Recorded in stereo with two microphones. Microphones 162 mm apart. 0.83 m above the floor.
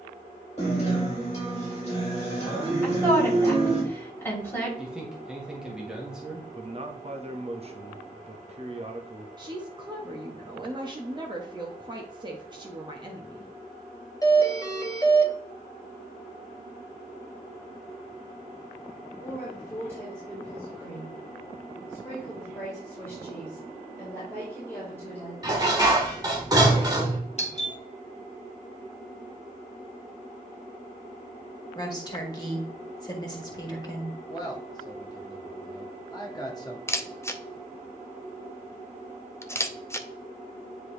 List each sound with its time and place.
0.6 s a guitar: 40° left (ahead or behind), 3 m
2.8 s a woman speaking: 15° left (ahead or behind), 3.5 m
4.8 s a man speaking: 5° right (ahead or behind), 1.4 m
6.5 s a man speaking: 40° right (ahead or behind), 0.9 m
9.4 s a woman speaking: 30° right (ahead or behind), 0.9 m
14.2 s a doorbell: 20° left (ahead or behind), 1.0 m
19.2 s a woman speaking: 15° left (ahead or behind), 3 m
25.4 s dishes clattering: 25° right (ahead or behind), 1.5 m
27.4 s a doorbell: 45° left (ahead or behind), 1.1 m
31.8 s a woman speaking: 25° left (ahead or behind), 1.9 m
34.3 s a man speaking: 25° left (ahead or behind), 1.5 m
36.9 s a camera shutter: 15° left (ahead or behind), 0.6 m